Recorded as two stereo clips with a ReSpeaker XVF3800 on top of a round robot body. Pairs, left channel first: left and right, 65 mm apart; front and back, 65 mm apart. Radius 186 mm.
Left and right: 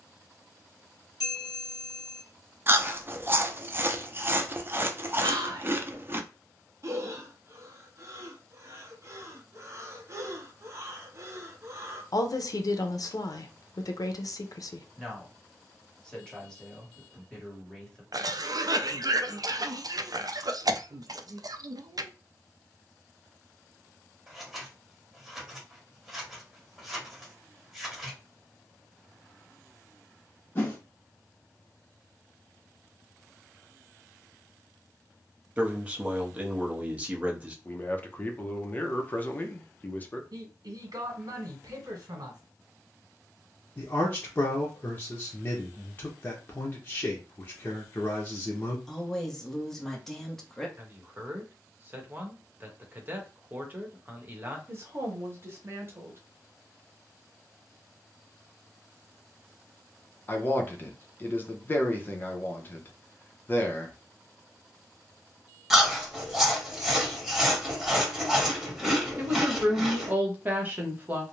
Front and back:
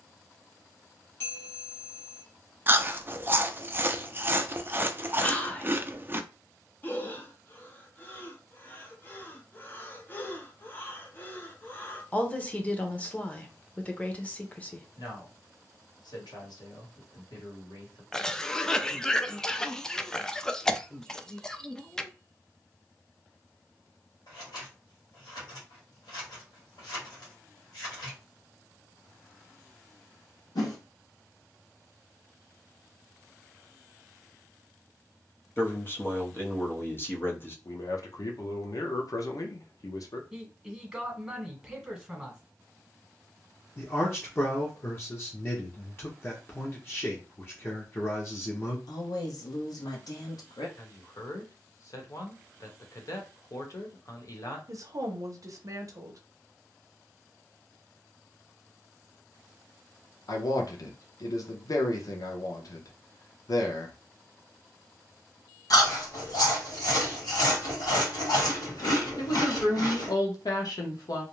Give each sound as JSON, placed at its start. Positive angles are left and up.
{"t": 1.2, "sound": "a bell", "azimuth_deg": 65, "distance_m": 1.1}
{"t": 2.7, "sound": "chewing", "azimuth_deg": -130, "distance_m": 0.5}
{"t": 5.2, "sound": "whispering", "azimuth_deg": -65, "distance_m": 0.7}
{"t": 6.8, "sound": "breathing", "azimuth_deg": -55, "distance_m": 0.9}
{"t": 12.1, "sound": "a woman speaking", "azimuth_deg": 70, "distance_m": 0.7}
{"t": 15.0, "sound": "a man speaking", "azimuth_deg": 10, "distance_m": 1.4}
{"t": 18.1, "sound": "a cough", "azimuth_deg": -80, "distance_m": 0.6}
{"t": 24.3, "sound": "scissors", "azimuth_deg": -5, "distance_m": 1.5}
{"t": 30.6, "sound": "a whoosh", "azimuth_deg": 30, "distance_m": 1.1}
{"t": 35.6, "sound": "a man speaking", "azimuth_deg": -30, "distance_m": 0.9}
{"t": 37.6, "sound": "a man speaking", "azimuth_deg": 25, "distance_m": 0.7}
{"t": 40.3, "sound": "a man speaking", "azimuth_deg": -95, "distance_m": 1.3}
{"t": 43.8, "sound": "a man speaking", "azimuth_deg": 40, "distance_m": 1.0}
{"t": 48.9, "sound": "a woman speaking", "azimuth_deg": 5, "distance_m": 0.9}
{"t": 50.8, "sound": "a man speaking", "azimuth_deg": -30, "distance_m": 1.1}
{"t": 54.7, "sound": "a woman speaking", "azimuth_deg": -140, "distance_m": 0.6}
{"t": 60.3, "sound": "a man speaking", "azimuth_deg": 30, "distance_m": 0.7}
{"t": 65.7, "sound": "chewing", "azimuth_deg": -5, "distance_m": 1.7}
{"t": 69.2, "sound": "a woman speaking", "azimuth_deg": -25, "distance_m": 0.9}